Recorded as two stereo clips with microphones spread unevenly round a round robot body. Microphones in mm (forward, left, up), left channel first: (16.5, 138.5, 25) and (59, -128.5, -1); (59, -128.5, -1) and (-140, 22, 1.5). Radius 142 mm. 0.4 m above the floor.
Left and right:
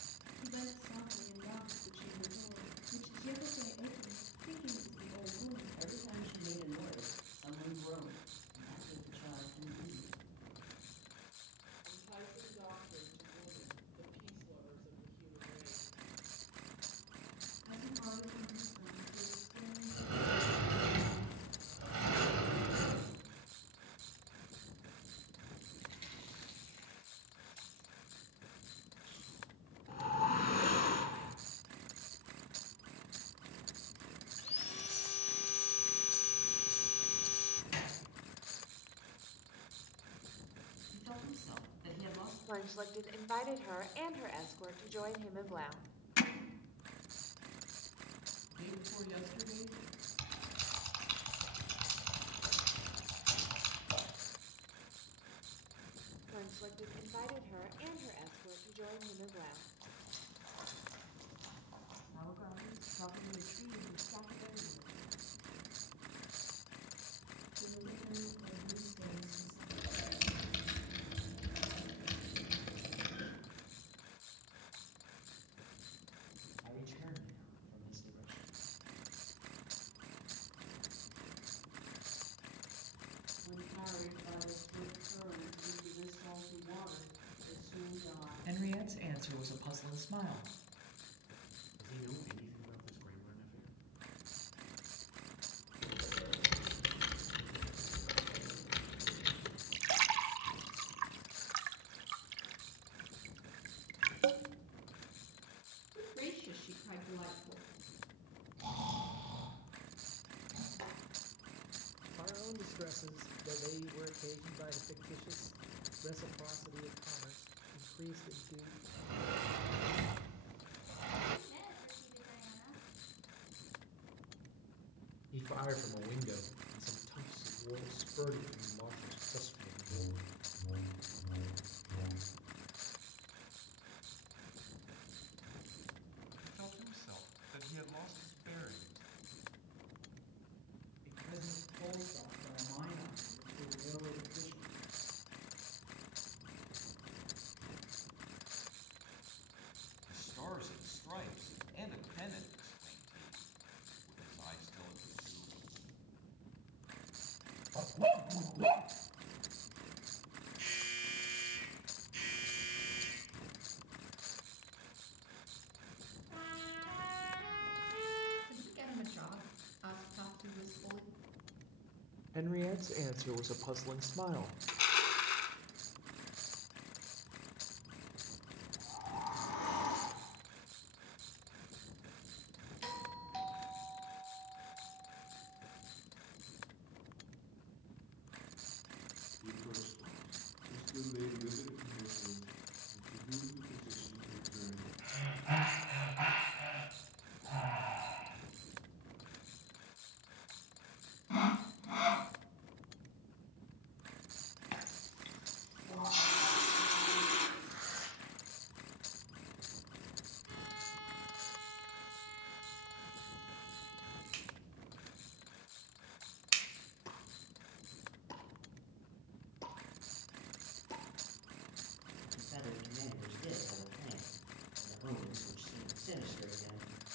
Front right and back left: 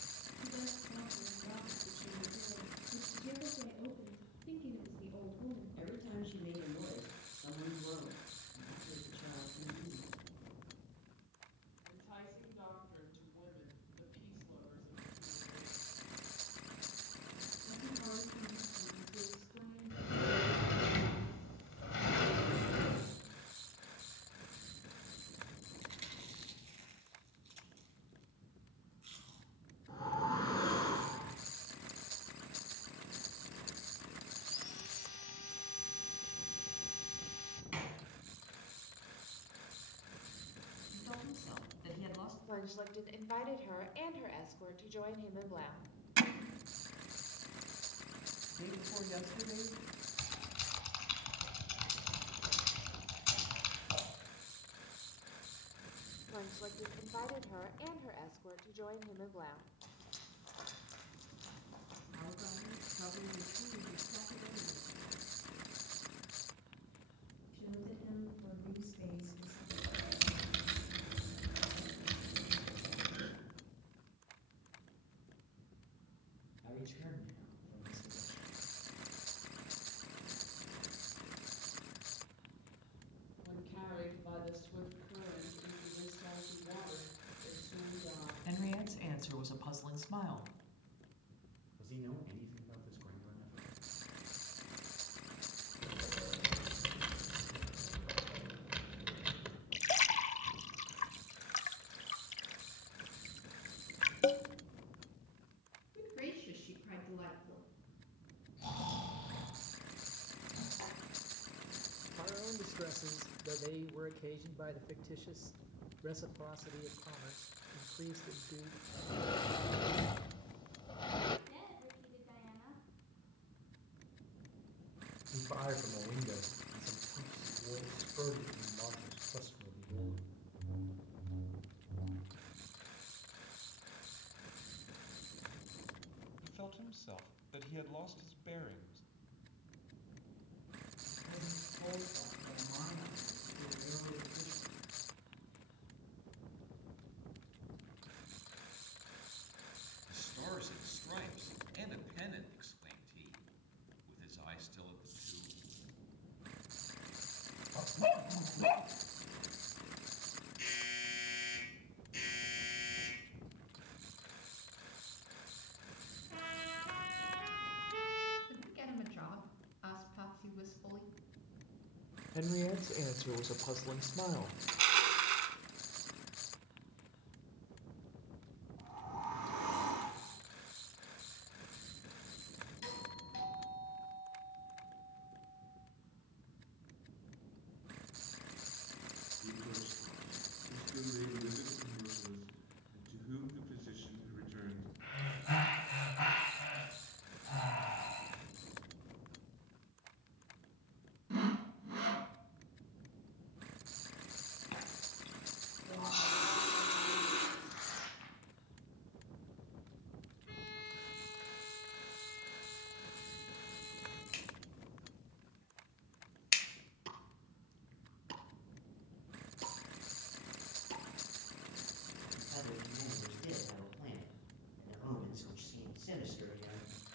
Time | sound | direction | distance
0.4 | a woman speaking | 35° left | 5 m
5.8 | a woman speaking | 80° right | 8.5 m
11.8 | a woman speaking | 25° right | 10 m
17.6 | a woman speaking | 90° right | 4.5 m
19.9 | a sliding door | 65° right | 2.5 m
25.8 | chewing | 155° right | 4.5 m
29.9 | a whoosh | 40° left | 1.9 m
34.4 | sawing | 30° left | 0.6 m
37.7 | a gunshot | 60° left | 2 m
40.9 | a man speaking | 55° right | 3 m
42.5 | a woman speaking | 5° left | 1.6 m
46.2 | hammering | 140° left | 1.4 m
48.5 | a woman speaking | 115° right | 2.5 m
50.2 | typing on a keyboard | 50° right | 3 m
56.3 | a woman speaking | 100° right | 0.9 m
59.8 | frying | 80° right | 9 m
62.1 | a woman speaking | 85° left | 3.5 m
67.5 | a woman speaking | 45° right | 8 m
69.7 | typing on a keyboard | 165° left | 2 m
76.6 | a man speaking | 80° right | 9.5 m
83.4 | a woman speaking | 100° right | 9.5 m
88.5 | a woman speaking | 30° right | 2.5 m
91.8 | a man speaking | 80° left | 1.9 m
95.8 | typing on a keyboard | 60° left | 1.0 m
99.7 | a splash | 100° right | 0.6 m
106.0 | a woman speaking | 25° left | 4.5 m
108.6 | snoring | 60° right | 9.5 m
110.8 | boiling | 40° right | 7.5 m
112.2 | a man speaking | 145° right | 1.0 m
118.9 | a sliding door | 110° right | 0.5 m
121.5 | a woman speaking | 60° left | 3.5 m
125.3 | a man speaking | 65° left | 1.7 m
129.9 | a whoosh | 105° left | 0.6 m
136.4 | a man speaking | 100° right | 1.9 m
141.1 | a man speaking | 30° right | 8.5 m
150.1 | a man speaking | straight behind | 2.5 m
155.1 | a dropped coin | 155° right | 5.5 m
157.8 | a dog barking | 10° right | 0.7 m
160.6 | an alarm | 90° right | 4.5 m
166.3 | a trumpet | 160° right | 4 m
168.5 | a woman speaking | 50° right | 2.0 m
172.3 | a woman speaking | 55° right | 1.0 m
174.7 | crushing | 140° left | 0.9 m
178.8 | a whoosh | 115° left | 3 m
182.8 | a doorbell | 5° left | 4 m
189.4 | a man speaking | 175° right | 5.5 m
195.0 | breathing | 70° right | 9.5 m
201.3 | sawing | 85° left | 0.6 m
204.7 | a running tap | 35° left | 2.5 m
207.6 | tearing paper | 40° right | 6 m
210.5 | a violin | 85° right | 5.5 m
214.3 | a clap | 85° right | 1.5 m
217.1 | a pop | straight behind | 2 m
222.2 | a man speaking | 35° right | 9 m